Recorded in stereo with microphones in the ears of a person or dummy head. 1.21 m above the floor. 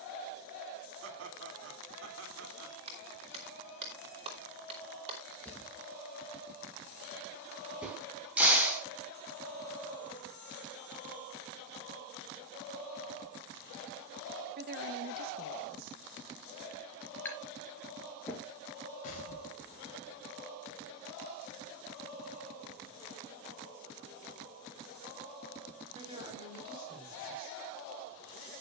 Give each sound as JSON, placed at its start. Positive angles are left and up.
{"t": 1.0, "sound": "laughter", "side_deg": -75, "distance_m": 2.0}
{"t": 2.9, "sound": "a clap", "side_deg": -35, "distance_m": 3.0}
{"t": 5.5, "sound": "a thud", "side_deg": 5, "distance_m": 2.0}
{"t": 7.8, "sound": "a crack", "side_deg": -5, "distance_m": 4.0}
{"t": 14.6, "sound": "a woman speaking", "side_deg": -55, "distance_m": 1.0}
{"t": 17.2, "sound": "tapping", "side_deg": 10, "distance_m": 3.0}
{"t": 19.0, "sound": "an explosion", "side_deg": 40, "distance_m": 2.5}
{"t": 25.9, "sound": "a woman speaking", "side_deg": -25, "distance_m": 3.5}